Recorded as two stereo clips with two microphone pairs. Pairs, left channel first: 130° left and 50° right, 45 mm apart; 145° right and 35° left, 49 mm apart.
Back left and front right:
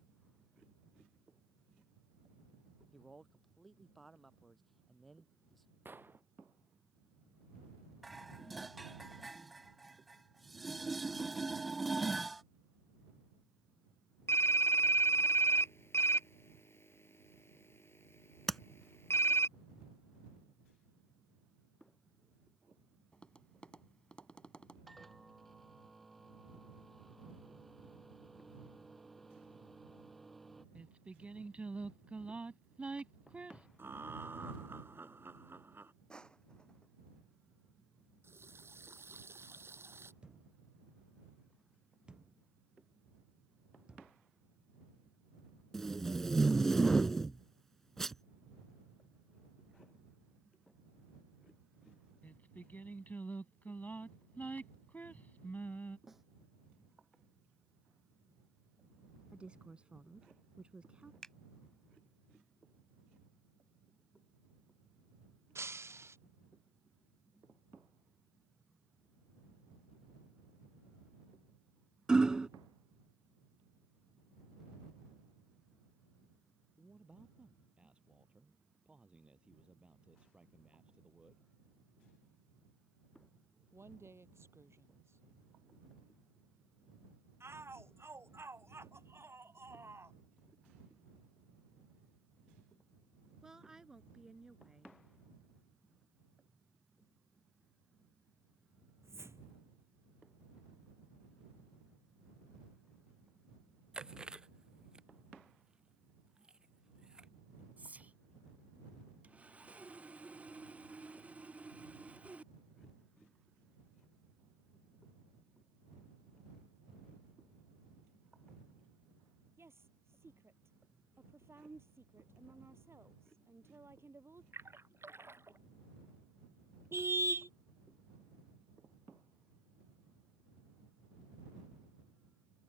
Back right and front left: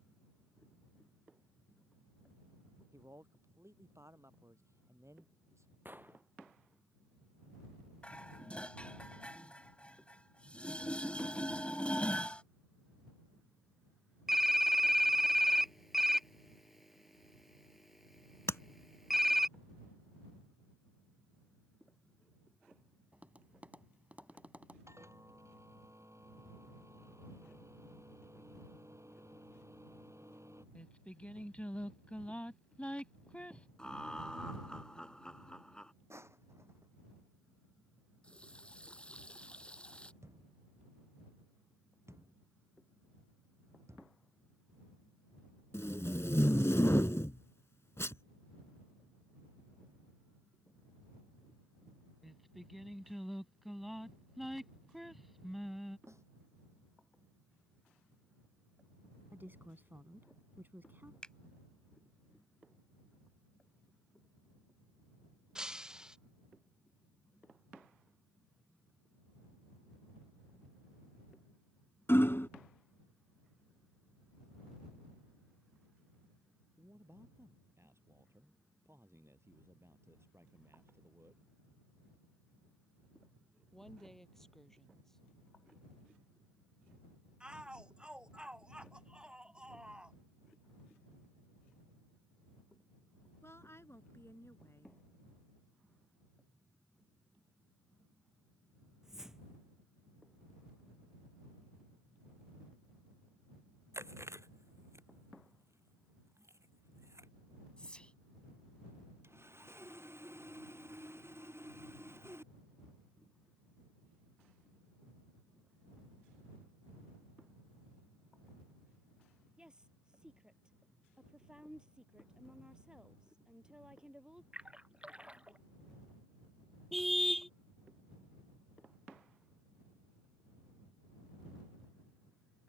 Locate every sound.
2.9 s a man speaking: 40° left
5.8 s an explosion: 10° right
8.0 s dishes clattering: 150° right
14.3 s typing on a keyboard: 115° left
18.5 s tapping: 155° right
23.1 s tapping: 75° left
24.9 s a microwave: 40° left
30.8 s singing: 95° right
33.8 s laughter: 75° right
36.1 s crushing: 55° left
38.2 s a running tap: 75° right
40.2 s a thud: 15° left
45.7 s tape being pulled: 160° right
52.2 s singing: 120° left
56.1 s a snare drum: 30° left
59.3 s a woman speaking: 10° left
61.2 s a finger snap: 170° left
65.5 s breaking glass: 40° right
72.1 s hammering: 125° right
76.8 s a man speaking: 15° left
83.7 s a woman speaking: 65° right
87.4 s a shout: 35° right
93.4 s a woman speaking: 130° right
99.0 s a whoosh: 45° right
103.9 s chewing: 20° left
107.8 s whispering: 85° right
109.2 s sawing: 5° left
119.6 s a woman speaking: 35° right
124.5 s a splash: 30° right
126.9 s a car horn: 60° right